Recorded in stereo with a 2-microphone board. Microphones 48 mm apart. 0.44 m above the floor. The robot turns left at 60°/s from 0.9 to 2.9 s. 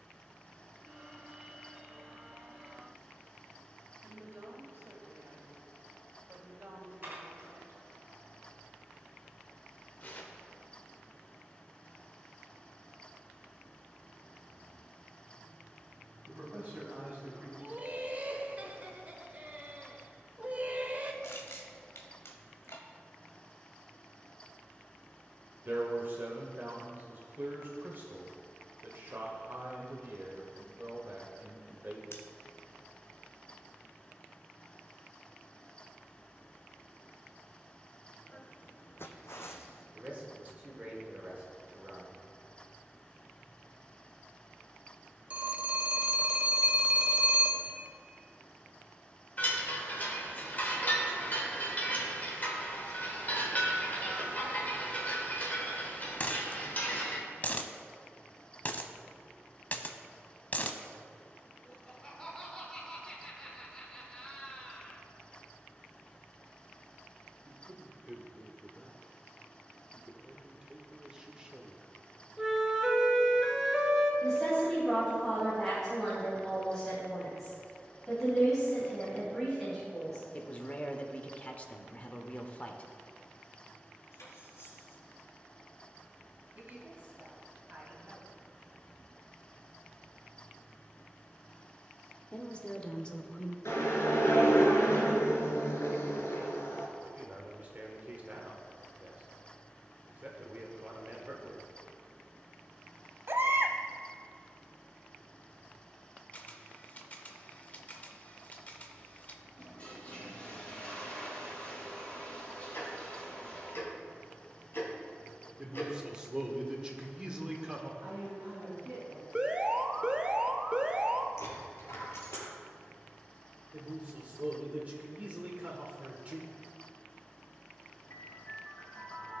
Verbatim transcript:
Annullare sarebbe bello. Annullare un The professor asked if we could... There were seven fountains as clear as crystal that shot high into the air and fell back into the basin. The risk was too great for the rest to run. He couldn't pay the bill for that. He could only take her as she showed. Necessity brought the father back to London almost at once, but the news sent him at brief intervals. It was rare that we could catch them or have a real fight. The evil spell, I know. Then was there a damsel of Queen... We let them stand the case out, yes. Except that we have caught a man burglar. It moves so slowly that you can easily cut off. I, I'm gonna get one. It moves so slowly that you can easily cut off her cheek.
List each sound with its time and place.
4.0 s a woman speaking: 60° right (ahead or behind), 1.9 m
7.0 s dishes clattering: 50° right (ahead or behind), 2 m
10.0 s tearing paper: 40° left (ahead or behind), 1.1 m
16.3 s a man speaking: 30° right (ahead or behind), 3.5 m
17.6 s laughter: 35° right (ahead or behind), 1.1 m
21.2 s crushing: 70° left (ahead or behind), 1.3 m
25.6 s a man speaking: 50° right (ahead or behind), 1.4 m
32.1 s scissors: 75° left (ahead or behind), 1.1 m
38.3 s footsteps: 25° left (ahead or behind), 0.9 m; by 39.9 s 65° left (ahead or behind), 1.2 m
40.0 s a man speaking: 35° right (ahead or behind), 1.7 m
45.3 s a phone ringing: 30° right (ahead or behind), 0.9 m
49.4 s a chime: 40° left (ahead or behind), 1.7 m
56.2 s a dropped coin: 35° left (ahead or behind), 0.7 m
61.6 s laughter: 15° left (ahead or behind), 1.1 m
67.5 s a man speaking: 20° right (ahead or behind), 1.0 m
72.4 s a flute: 5° right (ahead or behind), 1.2 m
74.2 s a woman speaking: centre (ahead or behind), 3 m
80.3 s a man speaking: 30° left (ahead or behind), 0.9 m
84.1 s cutlery clinking: 80° left, 4 m
86.5 s a woman speaking: 40° right (ahead or behind), 2.5 m
92.3 s a woman speaking: 20° left (ahead or behind), 1.0 m
93.7 s a whoosh: 80° left, 1.5 m
97.0 s a man speaking: 35° right (ahead or behind), 1.3 m
103.3 s a baby crying: 55° right (ahead or behind), 0.7 m
106.3 s a camera shutter: 35° left (ahead or behind), 0.8 m
109.6 s a toilet flushing: 25° left (ahead or behind), 4 m
112.7 s ticking: 50° left (ahead or behind), 2.5 m
115.6 s a man speaking: 20° right (ahead or behind), 1.1 m
118.0 s a woman speaking: 35° right (ahead or behind), 4 m
119.3 s an alarm: 25° right (ahead or behind), 0.7 m
121.4 s a dropped coin: 70° left (ahead or behind), 3.5 m
123.7 s a man speaking: 35° right (ahead or behind), 1.1 m
128.1 s a piano: 75° left (ahead or behind), 2 m